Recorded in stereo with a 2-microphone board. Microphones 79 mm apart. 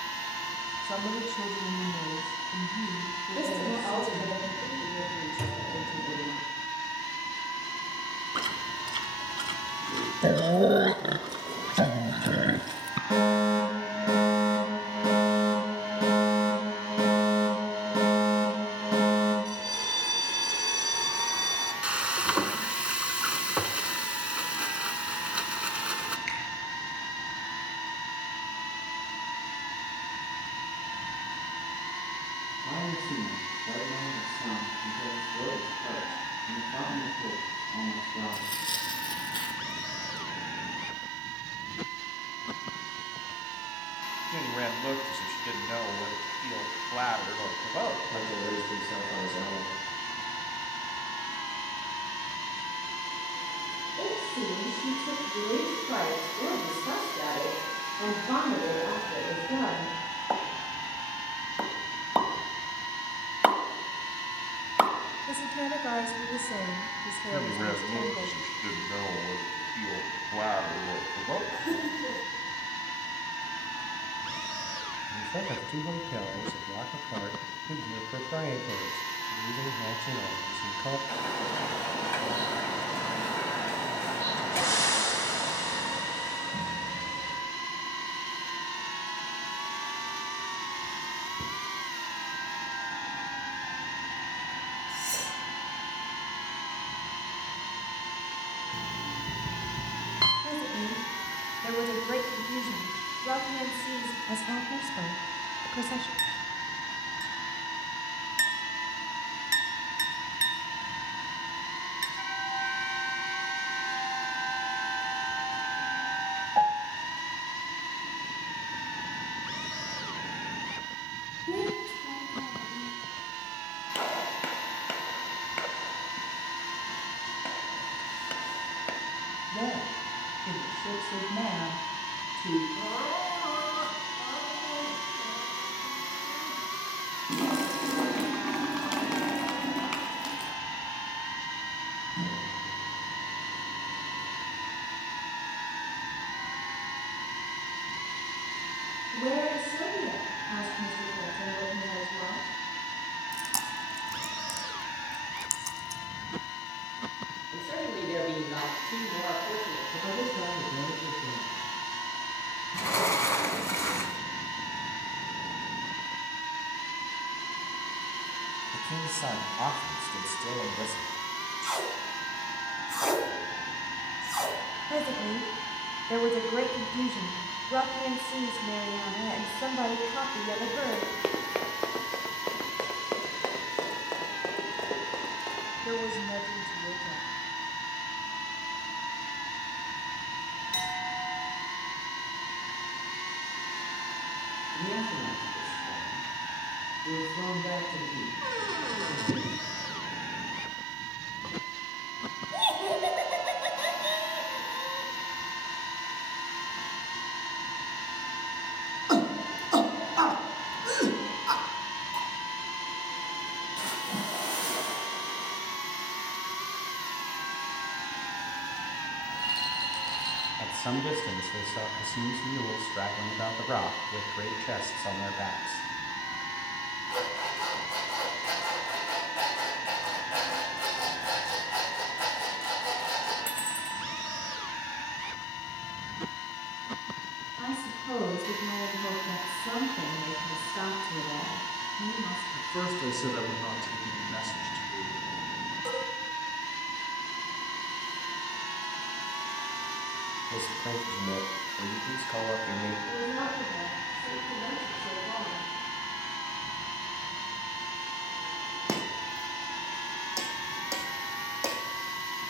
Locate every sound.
0.8 s a woman speaking: 5° right (ahead or behind), 1.0 m
3.4 s a woman speaking: 35° right (ahead or behind), 6 m
5.4 s a thud: 5° right (ahead or behind), 3.5 m
8.3 s chewing: 90° right, 0.6 m
13.1 s a fire alarm: 50° right (ahead or behind), 6 m
19.4 s a bell: 60° right (ahead or behind), 1.3 m
21.8 s frying: 15° right (ahead or behind), 0.5 m
26.3 s a finger snap: 5° left (ahead or behind), 5 m
32.6 s a man speaking: 45° right (ahead or behind), 6.5 m
38.3 s tearing paper: 70° left (ahead or behind), 2.0 m
44.3 s a man speaking: 5° left (ahead or behind), 1.2 m
48.1 s a man speaking: 75° right (ahead or behind), 6 m
54.0 s a woman speaking: 30° right (ahead or behind), 6.5 m
60.3 s a pop: 20° right (ahead or behind), 1.2 m
65.3 s a woman speaking: 25° left (ahead or behind), 1.0 m
67.3 s a man speaking: 10° right (ahead or behind), 1.0 m
71.5 s laughter: 45° right (ahead or behind), 3 m
75.1 s a man speaking: 25° right (ahead or behind), 1.1 m
81.1 s a bird: 35° left (ahead or behind), 1.7 m
84.5 s breathing: 40° left (ahead or behind), 2.5 m
91.4 s a cupboard door: 60° right (ahead or behind), 1.2 m
94.9 s cutlery clinking: 45° right (ahead or behind), 6 m
98.7 s an alarm clock: 55° right (ahead or behind), 2 m
100.4 s a woman speaking: centre (ahead or behind), 1.7 m
104.3 s a woman speaking: 5° right (ahead or behind), 0.9 m
106.2 s a clink: 40° right (ahead or behind), 1.1 m
112.2 s a trumpet: 25° left (ahead or behind), 1.8 m
116.6 s a piano: 30° right (ahead or behind), 0.8 m
121.5 s a child speaking: 25° right (ahead or behind), 3.5 m
124.0 s a gunshot: 25° left (ahead or behind), 0.8 m
129.5 s a woman speaking: 10° right (ahead or behind), 1.3 m
132.8 s crying: 50° left (ahead or behind), 1.8 m
137.3 s a splash: 10° right (ahead or behind), 2.5 m
142.2 s a microwave: 55° right (ahead or behind), 1.3 m
149.1 s a woman speaking: 65° right (ahead or behind), 3.5 m
153.3 s chewing: 50° right (ahead or behind), 1.2 m
157.5 s a man speaking: 5° right (ahead or behind), 5 m
159.9 s a man speaking: 50° right (ahead or behind), 2 m
162.7 s a sliding door: 40° left (ahead or behind), 1.0 m
168.7 s a man speaking: 30° right (ahead or behind), 1.5 m
171.6 s tape being pulled: 5° right (ahead or behind), 2 m
174.9 s a woman speaking: 5° right (ahead or behind), 1.2 m
180.9 s running footsteps: 20° right (ahead or behind), 1.1 m; by 185.7 s 45° left (ahead or behind), 2.5 m
185.8 s a woman speaking: 10° right (ahead or behind), 0.9 m
190.7 s a clink: 15° left (ahead or behind), 3.5 m
194.8 s a man speaking: 45° right (ahead or behind), 5 m
198.4 s a squeak: 75° right (ahead or behind), 0.9 m
202.5 s laughter: 25° right (ahead or behind), 1.8 m
209.1 s a shout: 55° right (ahead or behind), 2.5 m
212.1 s dishes clattering: 70° right (ahead or behind), 4.5 m
213.8 s a splash: 65° right (ahead or behind), 6 m
219.2 s a rattle: 50° right (ahead or behind), 3.5 m
220.6 s a man speaking: 20° left (ahead or behind), 1.1 m
227.1 s an alarm clock: 30° right (ahead or behind), 7 m
233.4 s cutlery clinking: 25° right (ahead or behind), 0.6 m
237.6 s a woman speaking: 10° right (ahead or behind), 4 m
242.5 s a man speaking: centre (ahead or behind), 3.5 m
245.8 s a bell: 65° right (ahead or behind), 5.5 m
250.5 s a man speaking: 20° left (ahead or behind), 1.3 m
253.1 s a woman speaking: 10° right (ahead or behind), 5.5 m
258.9 s chopping: 35° right (ahead or behind), 1.9 m